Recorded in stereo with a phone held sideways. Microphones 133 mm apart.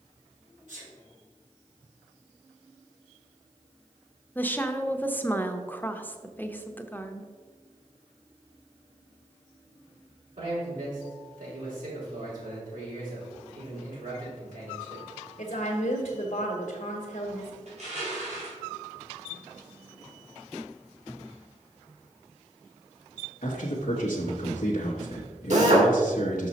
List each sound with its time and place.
0.7 s a sneeze: 70° right (ahead or behind), 3 m
4.3 s a woman speaking: 15° left (ahead or behind), 0.6 m
10.4 s a man speaking: 85° right, 3 m
15.4 s a woman speaking: 75° left (ahead or behind), 1.4 m
17.7 s crushing: 55° right (ahead or behind), 2.5 m
23.4 s a man speaking: 70° left (ahead or behind), 1.0 m
25.5 s a drill: 60° right (ahead or behind), 1.7 m